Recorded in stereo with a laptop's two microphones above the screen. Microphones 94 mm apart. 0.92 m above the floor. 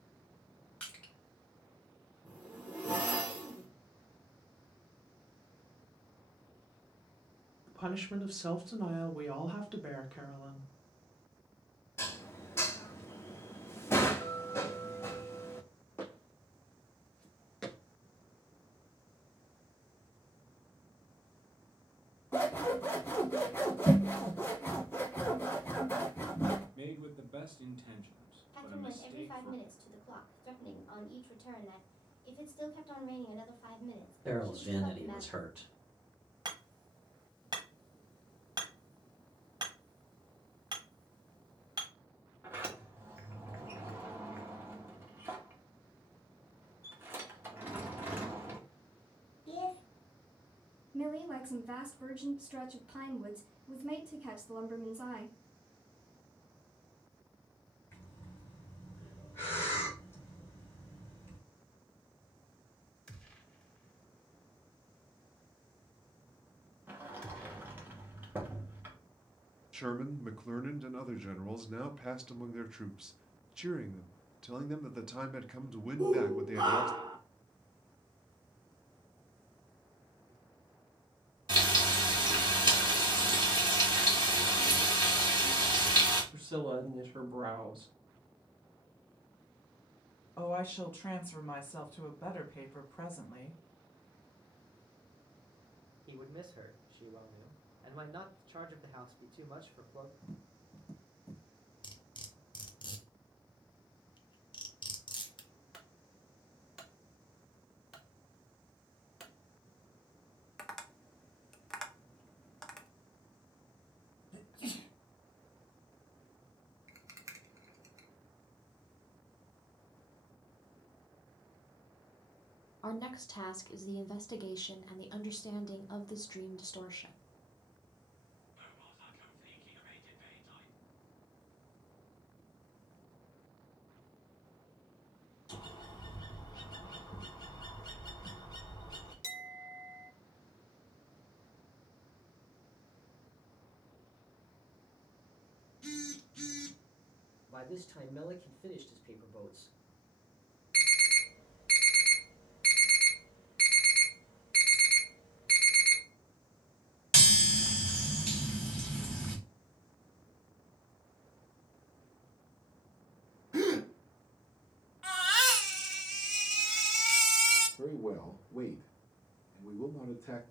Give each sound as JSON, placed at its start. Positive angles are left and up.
{"t": 0.8, "sound": "crushing", "side_deg": 15, "distance_m": 1.2}
{"t": 2.2, "sound": "a zipper", "side_deg": -15, "distance_m": 0.9}
{"t": 7.7, "sound": "a woman speaking", "side_deg": -5, "distance_m": 1.0}
{"t": 12.0, "sound": "dishes clattering", "side_deg": 25, "distance_m": 0.6}
{"t": 16.0, "sound": "footsteps", "side_deg": 25, "distance_m": 1.4}
{"t": 22.3, "sound": "scissors", "side_deg": 25, "distance_m": 1.2}
{"t": 26.8, "sound": "a man speaking", "side_deg": -60, "distance_m": 1.1}
{"t": 28.5, "sound": "a woman speaking", "side_deg": 50, "distance_m": 1.5}
{"t": 34.2, "sound": "a man speaking", "side_deg": -10, "distance_m": 1.0}
{"t": 36.5, "sound": "hammering", "side_deg": -55, "distance_m": 1.1}
{"t": 42.4, "sound": "a sliding door", "side_deg": -25, "distance_m": 0.7}
{"t": 47.6, "sound": "a rattle", "side_deg": -20, "distance_m": 1.3}
{"t": 49.5, "sound": "a child speaking", "side_deg": 85, "distance_m": 0.7}
{"t": 50.9, "sound": "a woman speaking", "side_deg": -10, "distance_m": 1.4}
{"t": 57.9, "sound": "breathing", "side_deg": 25, "distance_m": 1.4}
{"t": 63.1, "sound": "a gunshot", "side_deg": 10, "distance_m": 0.9}
{"t": 66.9, "sound": "a sliding door", "side_deg": -20, "distance_m": 0.7}
{"t": 69.7, "sound": "a man speaking", "side_deg": -5, "distance_m": 0.8}
{"t": 76.0, "sound": "a shout", "side_deg": -50, "distance_m": 0.7}
{"t": 81.5, "sound": "frying", "side_deg": -50, "distance_m": 1.9}
{"t": 86.3, "sound": "a woman speaking", "side_deg": -60, "distance_m": 1.5}
{"t": 90.4, "sound": "a woman speaking", "side_deg": 25, "distance_m": 0.7}
{"t": 96.1, "sound": "a man speaking", "side_deg": -55, "distance_m": 1.0}
{"t": 100.2, "sound": "tapping", "side_deg": 25, "distance_m": 0.9}
{"t": 101.8, "sound": "cutlery clinking", "side_deg": 55, "distance_m": 0.7}
{"t": 105.7, "sound": "a clunk", "side_deg": 0, "distance_m": 1.3}
{"t": 110.6, "sound": "tapping", "side_deg": 5, "distance_m": 0.7}
{"t": 114.3, "sound": "a sneeze", "side_deg": 60, "distance_m": 1.1}
{"t": 116.9, "sound": "a rattle", "side_deg": -35, "distance_m": 0.7}
{"t": 122.8, "sound": "a woman speaking", "side_deg": 45, "distance_m": 0.7}
{"t": 128.6, "sound": "whispering", "side_deg": -20, "distance_m": 1.4}
{"t": 135.5, "sound": "a bird", "side_deg": 45, "distance_m": 0.9}
{"t": 139.2, "sound": "a clink", "side_deg": -35, "distance_m": 0.5}
{"t": 145.8, "sound": "a phone buzzing", "side_deg": 10, "distance_m": 0.7}
{"t": 147.5, "sound": "a man speaking", "side_deg": 5, "distance_m": 1.0}
{"t": 150.7, "sound": "an alarm", "side_deg": 10, "distance_m": 2.0}
{"t": 157.1, "sound": "a chime", "side_deg": 5, "distance_m": 1.2}
{"t": 163.5, "sound": "a gasp", "side_deg": -35, "distance_m": 0.6}
{"t": 165.0, "sound": "a baby crying", "side_deg": -5, "distance_m": 1.4}
{"t": 167.8, "sound": "a man speaking", "side_deg": 30, "distance_m": 1.0}